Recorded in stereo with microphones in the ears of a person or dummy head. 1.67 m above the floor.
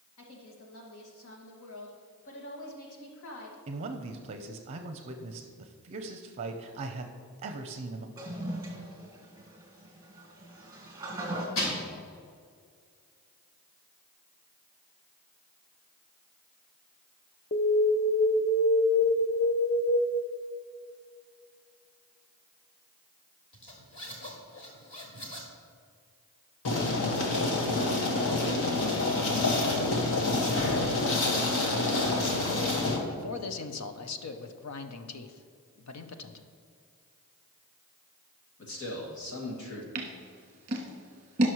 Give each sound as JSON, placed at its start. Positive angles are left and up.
{"t": 0.2, "sound": "a woman speaking", "side_deg": 65, "distance_m": 2.0}
{"t": 3.7, "sound": "a man speaking", "side_deg": -40, "distance_m": 0.7}
{"t": 8.2, "sound": "a toilet flushing", "side_deg": -20, "distance_m": 1.8}
{"t": 11.6, "sound": "crushing", "side_deg": 70, "distance_m": 3.0}
{"t": 17.5, "sound": "an alarm", "side_deg": 25, "distance_m": 0.9}
{"t": 23.5, "sound": "a zipper", "side_deg": 30, "distance_m": 1.6}
{"t": 26.6, "sound": "boiling", "side_deg": 70, "distance_m": 1.7}
{"t": 33.1, "sound": "a man speaking", "side_deg": 85, "distance_m": 0.9}
{"t": 38.6, "sound": "a man speaking", "side_deg": 70, "distance_m": 2.5}
{"t": 40.0, "sound": "scissors", "side_deg": -30, "distance_m": 1.1}